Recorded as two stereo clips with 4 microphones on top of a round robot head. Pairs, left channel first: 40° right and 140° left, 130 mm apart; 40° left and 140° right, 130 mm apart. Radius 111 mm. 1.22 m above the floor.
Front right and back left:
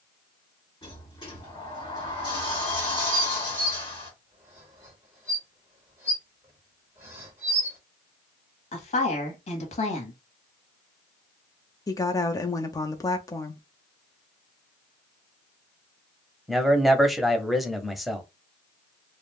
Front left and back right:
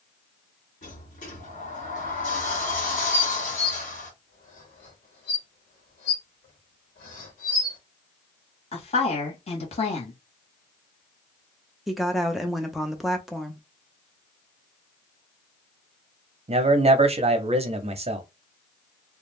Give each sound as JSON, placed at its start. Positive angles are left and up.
{"t": 0.8, "sound": "a sliding door", "azimuth_deg": 15, "distance_m": 1.7}
{"t": 3.1, "sound": "dishes clattering", "azimuth_deg": 70, "distance_m": 1.2}
{"t": 8.7, "sound": "a woman speaking", "azimuth_deg": 0, "distance_m": 1.2}
{"t": 11.9, "sound": "a woman speaking", "azimuth_deg": -55, "distance_m": 0.5}
{"t": 16.5, "sound": "a man speaking", "azimuth_deg": -130, "distance_m": 0.7}